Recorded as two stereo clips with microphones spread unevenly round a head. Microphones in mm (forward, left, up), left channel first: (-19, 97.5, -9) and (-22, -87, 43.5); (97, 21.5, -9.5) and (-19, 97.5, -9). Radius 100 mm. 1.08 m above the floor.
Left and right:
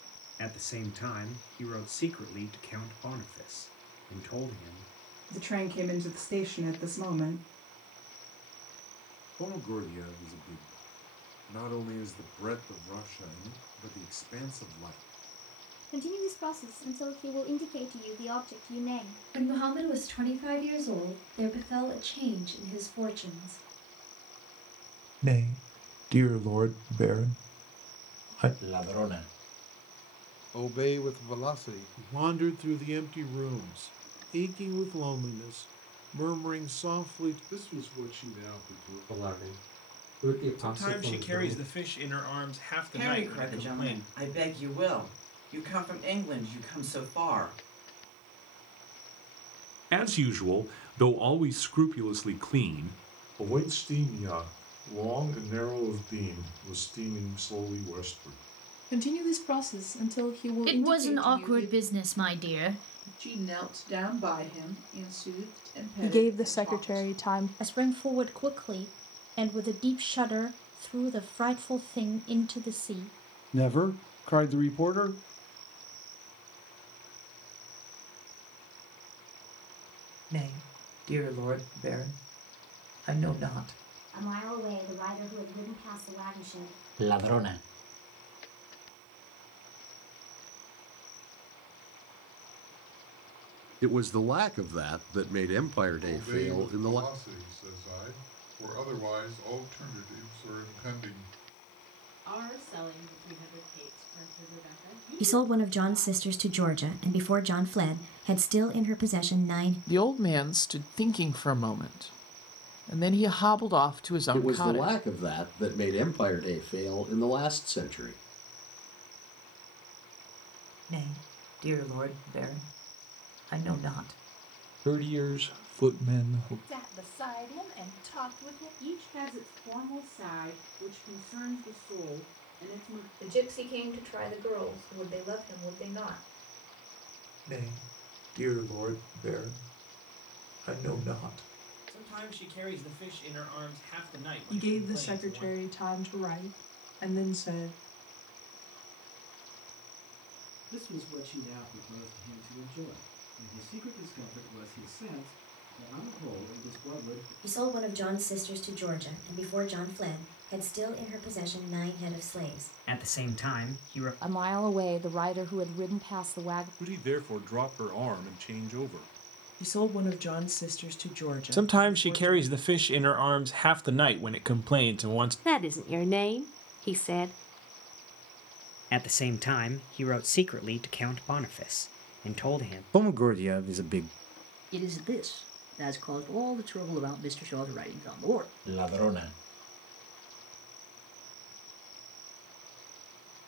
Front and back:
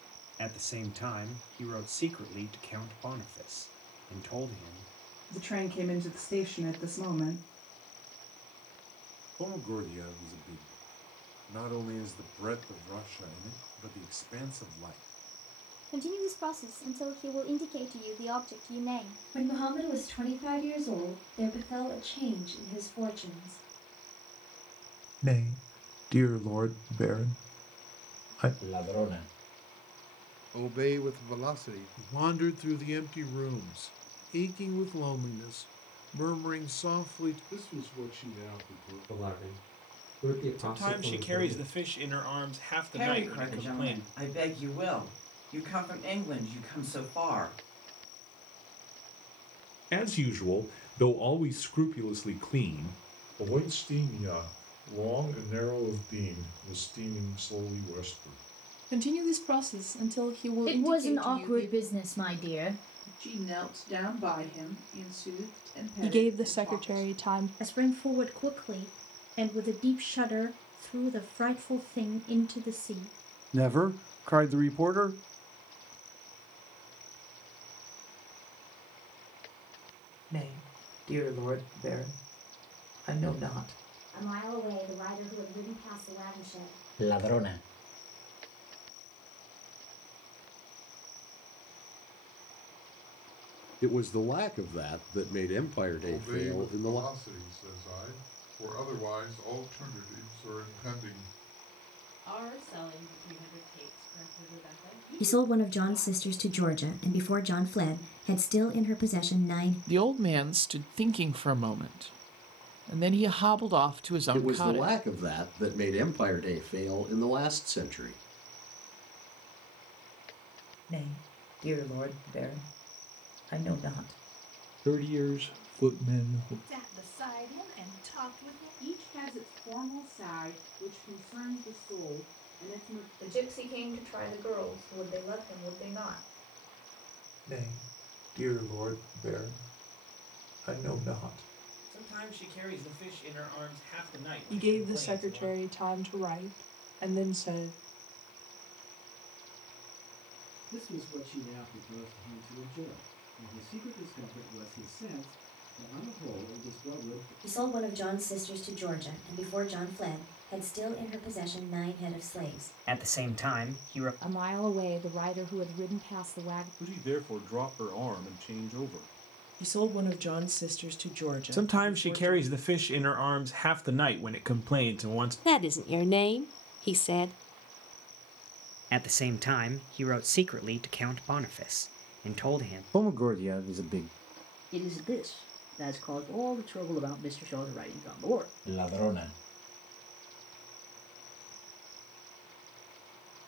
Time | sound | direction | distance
0.4 | a man speaking | 105° left | 2.5 m
5.3 | a woman speaking | 125° right | 3 m
9.4 | a man speaking | 120° left | 2.5 m
15.9 | a woman speaking | 85° left | 1.0 m
19.3 | a woman speaking | 125° right | 6.5 m
25.2 | a man speaking | 120° right | 0.6 m
28.6 | a man speaking | 100° right | 1.5 m
30.5 | a man speaking | 140° left | 0.9 m
32.0 | a man speaking | 30° right | 0.6 m
37.5 | a man speaking | 120° right | 4 m
39.1 | a man speaking | 110° right | 3.5 m
40.6 | a man speaking | 115° left | 1.7 m
42.9 | a woman speaking | 125° right | 4 m
49.9 | a man speaking | 70° right | 0.9 m
53.4 | a man speaking | 170° right | 2.5 m
58.9 | a woman speaking | 130° left | 2.5 m
60.7 | a woman speaking | 110° right | 0.9 m
63.2 | a woman speaking | 130° right | 3.5 m
66.0 | a woman speaking | 125° left | 0.7 m
67.6 | a woman speaking | 160° right | 1.4 m
73.5 | a man speaking | 80° left | 0.8 m
80.3 | a man speaking | 130° right | 2 m
84.1 | a woman speaking | 125° right | 5.5 m
87.0 | a man speaking | 70° right | 0.8 m
93.8 | a man speaking | 70° right | 0.6 m
96.0 | a man speaking | 125° right | 4.5 m
102.2 | a woman speaking | 115° right | 7.5 m
105.2 | a woman speaking | 60° right | 1.2 m
109.9 | a woman speaking | 120° left | 0.6 m
114.3 | a man speaking | 145° left | 2.0 m
120.9 | a man speaking | 90° right | 1.6 m
124.8 | a man speaking | 155° right | 1.0 m
126.7 | a woman speaking | 155° left | 3.5 m
128.8 | a woman speaking | 120° right | 3.5 m
133.2 | a woman speaking | 135° right | 5 m
137.5 | a man speaking | 130° right | 2.5 m
141.9 | a man speaking | 145° right | 4 m
144.5 | a woman speaking | 115° left | 2.5 m
150.7 | a man speaking | 100° right | 8 m
157.4 | a woman speaking | 125° right | 5 m
162.9 | a man speaking | 80° left | 2.5 m
164.2 | a woman speaking | 165° right | 0.7 m
166.8 | a man speaking | 135° right | 1.1 m
169.6 | a woman speaking | 125° left | 1.6 m
171.5 | a man speaking | 165° right | 0.6 m
175.4 | a woman speaking | 15° left | 0.6 m
178.9 | a man speaking | 135° left | 0.6 m
182.9 | a man speaking | 140° right | 0.5 m
184.7 | a man speaking | 130° right | 1.2 m
188.7 | a man speaking | 80° right | 1.5 m